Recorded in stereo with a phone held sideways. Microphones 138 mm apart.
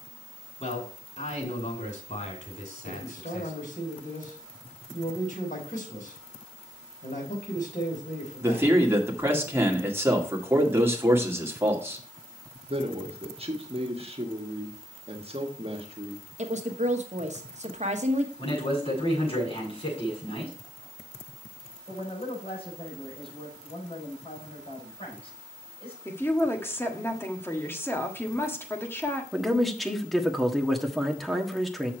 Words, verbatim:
Well, I no longer aspire to this sad success. If you start on receipt of this, you will reach here by Christmas. And I book you to stay with me. For the theory that the press can, itself, record those forces is false. Then it was that Chip's native chivalry and self-mastery. It was the girl's voice, surprisingly. When it was the three hundred fiftieth night. But when a little glass of vinegar is worth one million five hundred thousand francs. If you will accept nothing for yourself, you must for the child. Montgomery's chief difficulty was to find time for his training.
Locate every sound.
0.6 s a man speaking: 60° left (ahead or behind), 3 m
2.9 s a man speaking: 70° left (ahead or behind), 4 m
8.4 s a man speaking: 15° right (ahead or behind), 2.0 m
12.7 s a man speaking: 45° right (ahead or behind), 1.6 m
16.4 s a woman speaking: 55° right (ahead or behind), 1.3 m
18.4 s a man speaking: 45° left (ahead or behind), 6.5 m
21.9 s a man speaking: 45° left (ahead or behind), 6 m
26.1 s a woman speaking: 15° left (ahead or behind), 1.5 m
29.3 s a man speaking: centre (ahead or behind), 1.4 m